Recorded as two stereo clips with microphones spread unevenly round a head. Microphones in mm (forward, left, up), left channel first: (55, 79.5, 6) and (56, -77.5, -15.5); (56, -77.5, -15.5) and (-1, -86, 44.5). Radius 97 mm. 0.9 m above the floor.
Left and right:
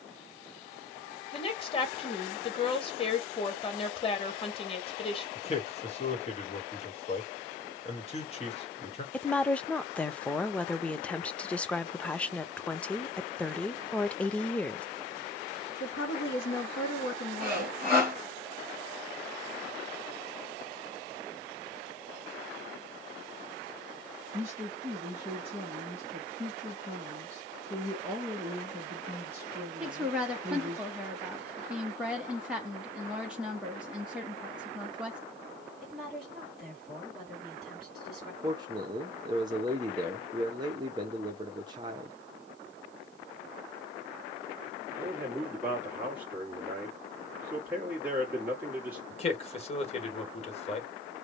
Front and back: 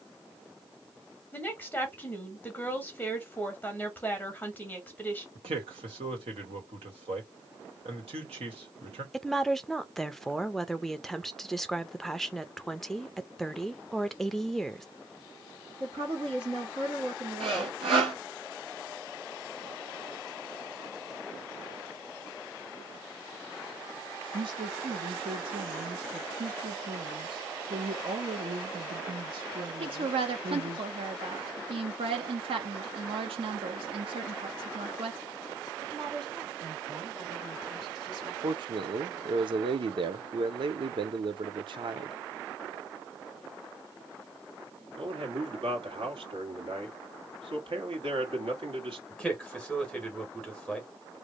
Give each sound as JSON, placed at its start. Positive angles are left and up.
{"t": 1.3, "sound": "a woman speaking", "azimuth_deg": 35, "distance_m": 1.3}
{"t": 5.3, "sound": "a man speaking", "azimuth_deg": 150, "distance_m": 1.2}
{"t": 9.1, "sound": "a woman speaking", "azimuth_deg": 5, "distance_m": 0.6}
{"t": 15.8, "sound": "a woman speaking", "azimuth_deg": 120, "distance_m": 1.0}
{"t": 17.4, "sound": "sawing", "azimuth_deg": -170, "distance_m": 1.9}
{"t": 24.3, "sound": "a woman speaking", "azimuth_deg": -165, "distance_m": 0.9}
{"t": 29.8, "sound": "a woman speaking", "azimuth_deg": -170, "distance_m": 0.9}
{"t": 35.8, "sound": "a woman speaking", "azimuth_deg": -175, "distance_m": 1.8}
{"t": 38.4, "sound": "a man speaking", "azimuth_deg": -135, "distance_m": 0.7}
{"t": 45.0, "sound": "a man speaking", "azimuth_deg": -170, "distance_m": 1.4}
{"t": 49.1, "sound": "a man speaking", "azimuth_deg": 45, "distance_m": 1.4}